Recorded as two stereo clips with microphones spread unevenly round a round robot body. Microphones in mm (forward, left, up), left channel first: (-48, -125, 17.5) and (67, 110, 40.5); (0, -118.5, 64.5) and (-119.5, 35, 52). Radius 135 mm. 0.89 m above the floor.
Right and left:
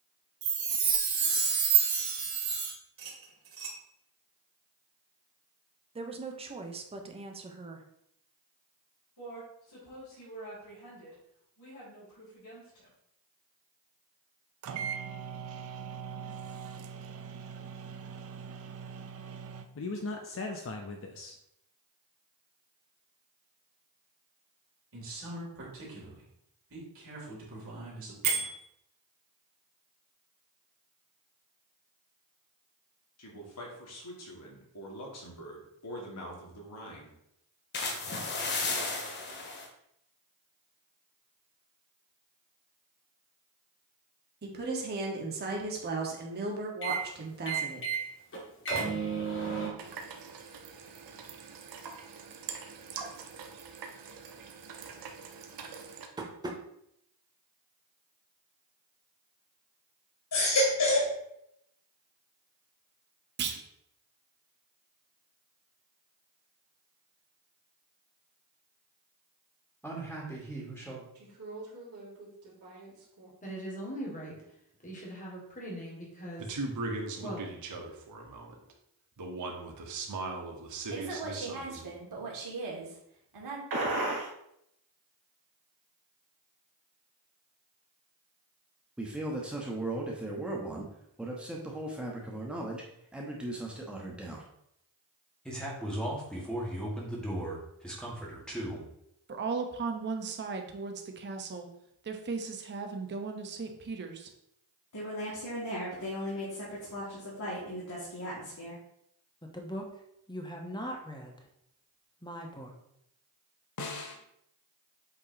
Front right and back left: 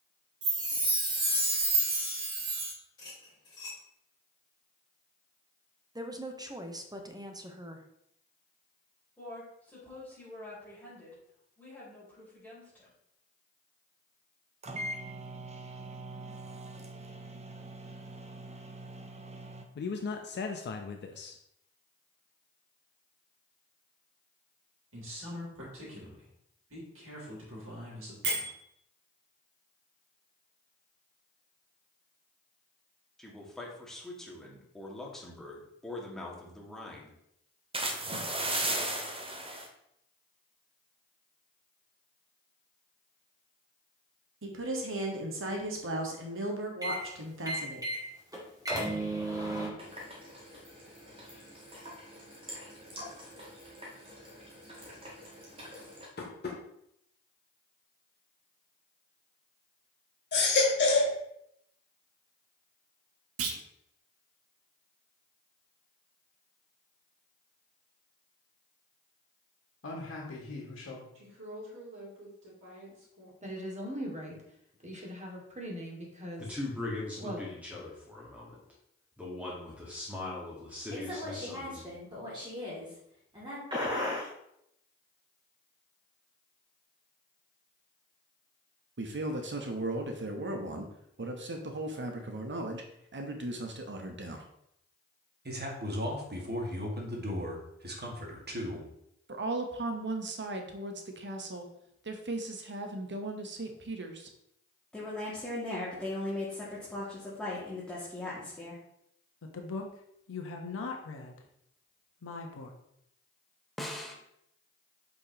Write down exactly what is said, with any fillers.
There was no choice but to answer her. For suppose he were apprehended, we have no proof against him. But he was not satisfied with this. In summer particularly, be careful to provide a supply. She will fight for Switzerland or Luxembourg or the mouth of the Rhine. He put his hand inside his blouse and Milburgh watched him fascinated. Unhappy he who shall... She curled her lip with defiant scorn. Then it is only right that you should have a pretty name because... The two brigands well, looked at each other for a moment. The one with a smile of lasciviousness. Isn't what she has been, but what she is. And that... We feel that such a world, if there were one, would upset the whole fabric of our knowledge and reduce us to utter doubt. His hat was off before he opened the door, his comforter too. For all upon one side towards the castle, their faces have and go unto Saint Peter's. There were lamps here and there, but they only made separate splotches of light in the dusky atmosphere. But the book you have not read, my book,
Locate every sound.
0.4 s a chime: 95° left, 3 m
3.0 s cutlery clinking: 25° left, 2.5 m
6.0 s a woman speaking: 110° left, 0.9 m
9.2 s a woman speaking: 135° right, 3.5 m
14.6 s a microwave: 85° left, 0.7 m
19.8 s a man speaking: 85° right, 0.8 m
24.9 s a man speaking: 105° left, 3 m
28.2 s a bell: 95° left, 1.7 m
33.2 s a man speaking: 140° right, 2 m
37.7 s a splash: 170° right, 1.0 m
44.4 s a woman speaking: 120° left, 1.6 m
46.8 s a microwave: 160° right, 2.5 m
49.8 s a running tap: 60° left, 1.0 m
56.2 s tapping: 5° right, 0.8 m
60.3 s a baby crying: 90° right, 2.5 m
63.4 s a clunk: 115° left, 0.7 m
69.8 s a man speaking: 35° right, 1.8 m
71.2 s a woman speaking: 100° left, 3.5 m
73.4 s a woman speaking: straight behind, 2.5 m
76.4 s a man speaking: 45° left, 1.6 m
80.9 s a woman speaking: 55° left, 2.5 m
83.7 s a gunshot: 55° left, 1.9 m
89.0 s a man speaking: 150° left, 1.0 m
95.5 s a man speaking: 160° left, 1.9 m
99.3 s a woman speaking: 115° left, 1.0 m
104.9 s a woman speaking: 140° right, 2.5 m
109.4 s a woman speaking: 45° right, 1.2 m
113.8 s a snare drum: 140° right, 1.0 m